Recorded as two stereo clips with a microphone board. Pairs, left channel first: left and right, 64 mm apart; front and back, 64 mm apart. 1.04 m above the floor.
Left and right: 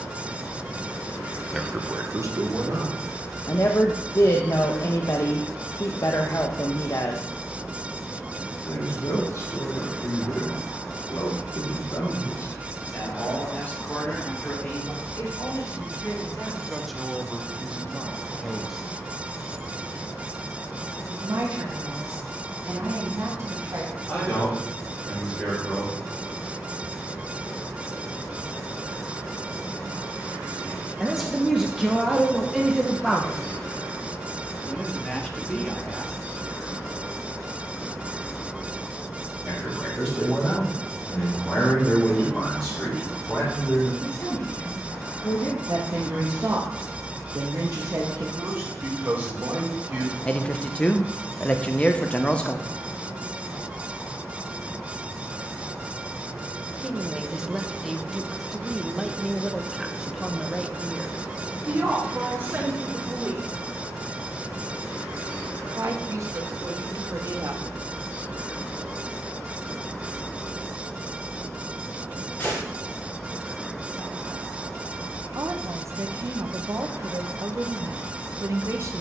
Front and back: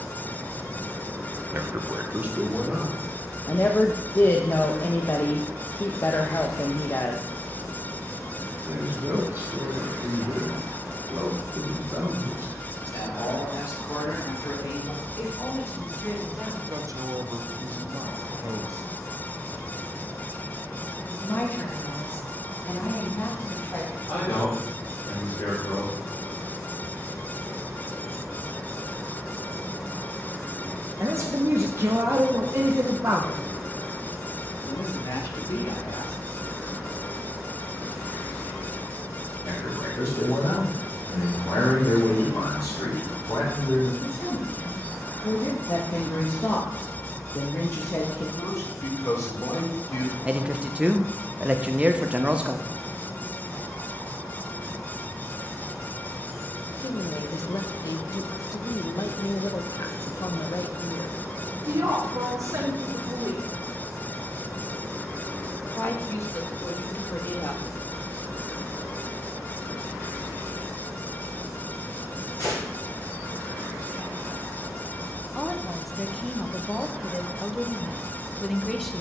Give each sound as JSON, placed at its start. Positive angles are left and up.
{"t": 1.5, "sound": "a man speaking", "azimuth_deg": 175, "distance_m": 0.5}
{"t": 3.5, "sound": "a woman speaking", "azimuth_deg": 50, "distance_m": 0.6}
{"t": 8.7, "sound": "a man speaking", "azimuth_deg": 130, "distance_m": 2.0}
{"t": 12.8, "sound": "a man speaking", "azimuth_deg": 20, "distance_m": 2.0}
{"t": 15.2, "sound": "a woman speaking", "azimuth_deg": 45, "distance_m": 3.5}
{"t": 16.7, "sound": "a man speaking", "azimuth_deg": 180, "distance_m": 0.7}
{"t": 21.1, "sound": "a woman speaking", "azimuth_deg": -55, "distance_m": 1.4}
{"t": 24.1, "sound": "a man speaking", "azimuth_deg": 5, "distance_m": 3.0}
{"t": 31.0, "sound": "a man speaking", "azimuth_deg": -175, "distance_m": 0.8}
{"t": 34.7, "sound": "a man speaking", "azimuth_deg": 10, "distance_m": 1.3}
{"t": 39.4, "sound": "a man speaking", "azimuth_deg": 15, "distance_m": 3.5}
{"t": 44.0, "sound": "a woman speaking", "azimuth_deg": 40, "distance_m": 1.3}
{"t": 45.7, "sound": "a woman speaking", "azimuth_deg": -45, "distance_m": 1.0}
{"t": 48.4, "sound": "a man speaking", "azimuth_deg": -30, "distance_m": 1.8}
{"t": 50.2, "sound": "a man speaking", "azimuth_deg": 135, "distance_m": 0.5}
{"t": 56.8, "sound": "a woman speaking", "azimuth_deg": -5, "distance_m": 0.7}
{"t": 61.7, "sound": "a woman speaking", "azimuth_deg": -155, "distance_m": 1.7}
{"t": 65.5, "sound": "a woman speaking", "azimuth_deg": -50, "distance_m": 1.1}
{"t": 72.4, "sound": "a gunshot", "azimuth_deg": 25, "distance_m": 4.0}
{"t": 75.3, "sound": "a woman speaking", "azimuth_deg": -85, "distance_m": 0.7}